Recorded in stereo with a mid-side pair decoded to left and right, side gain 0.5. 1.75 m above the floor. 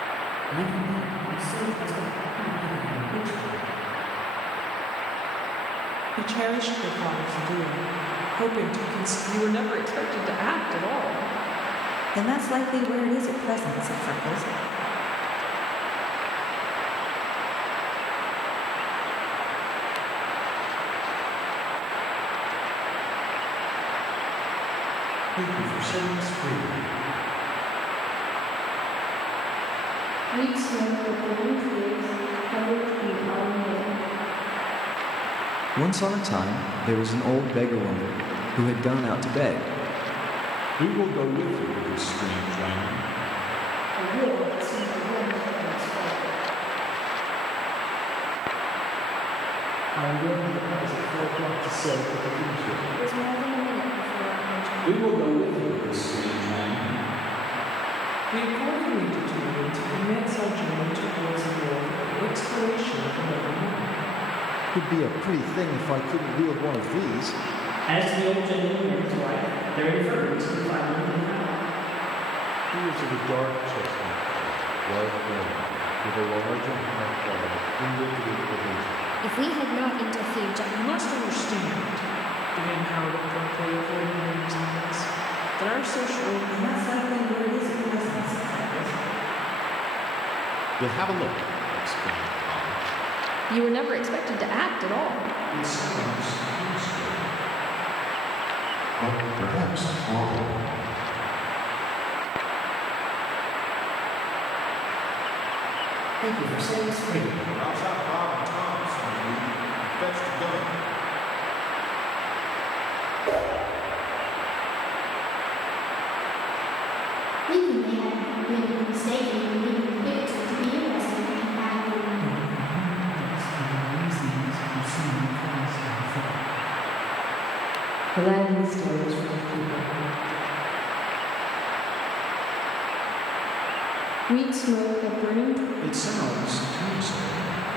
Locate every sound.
0.5 s a man speaking: 5° right, 1.3 m; by 3.7 s 55° right, 2.5 m
6.2 s a woman speaking: 60° right, 0.9 m
9.3 s a woman speaking: 15° right, 1.1 m
12.2 s a woman speaking: 50° left, 0.9 m
25.4 s a man speaking: 25° right, 1.8 m
30.3 s a woman speaking: 30° right, 1.5 m
35.8 s a man speaking: 10° left, 0.7 m
40.8 s a man speaking: 55° left, 0.8 m
44.0 s a woman speaking: 50° right, 2.5 m
50.0 s a man speaking: 25° right, 1.1 m
52.9 s a woman speaking: 45° left, 1.1 m
54.9 s a man speaking: 45° right, 2.5 m
58.3 s a woman speaking: 35° left, 1.8 m
64.8 s a man speaking: 45° left, 0.5 m
67.9 s a man speaking: 55° right, 2.0 m
72.7 s a man speaking: 30° right, 0.7 m
79.2 s a woman speaking: 5° right, 0.8 m
80.7 s a woman speaking: 30° left, 1.1 m
86.5 s a woman speaking: 40° left, 2 m
90.8 s a man speaking: 15° left, 0.7 m
93.5 s a woman speaking: 45° right, 0.7 m
95.5 s a man speaking: 40° right, 2.5 m
99.0 s a man speaking: 20° left, 2 m
106.2 s a man speaking: 55° right, 2 m
107.5 s a man speaking: 45° left, 1.5 m
113.3 s a whoosh: 65° right, 2.5 m
117.5 s a woman speaking: 30° left, 2.5 m
122.2 s a man speaking: 30° right, 1.5 m
128.2 s a woman speaking: 5° left, 1.6 m
134.3 s a woman speaking: 60° left, 0.6 m
135.8 s a man speaking: 50° right, 1.2 m